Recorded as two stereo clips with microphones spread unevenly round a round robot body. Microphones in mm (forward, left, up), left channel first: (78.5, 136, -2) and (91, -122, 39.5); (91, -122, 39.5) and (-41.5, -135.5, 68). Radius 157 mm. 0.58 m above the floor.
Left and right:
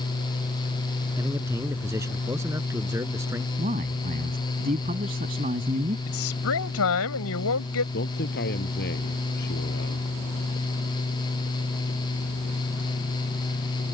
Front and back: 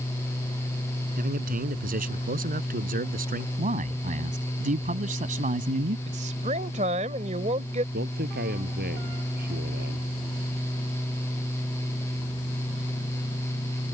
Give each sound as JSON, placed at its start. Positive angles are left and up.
{"t": 1.2, "sound": "a man speaking", "azimuth_deg": -170}
{"t": 3.6, "sound": "a man speaking", "azimuth_deg": -155}
{"t": 6.1, "sound": "a woman speaking", "azimuth_deg": 130}
{"t": 7.9, "sound": "a man speaking", "azimuth_deg": 155}